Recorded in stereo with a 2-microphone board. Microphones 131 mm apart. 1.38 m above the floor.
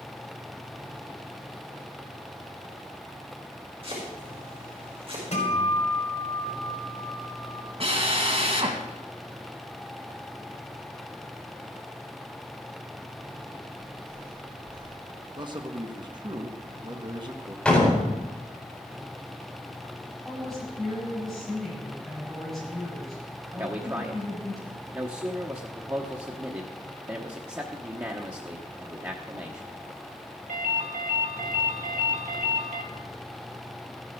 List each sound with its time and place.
3.8 s chopping: 45° right (ahead or behind), 6.5 m
5.3 s a guitar: 55° left (ahead or behind), 5 m
7.8 s a drill: 50° right (ahead or behind), 2 m
13.5 s footsteps: 5° right (ahead or behind), 7.5 m; by 15.2 s 5° left (ahead or behind), 6.5 m
15.3 s a man speaking: 35° right (ahead or behind), 1.5 m
17.6 s a door slam: 5° left (ahead or behind), 4 m
20.2 s a woman speaking: centre (ahead or behind), 9 m
23.6 s a man speaking: 20° right (ahead or behind), 1.0 m
30.5 s a ringtone: 80° right, 1.9 m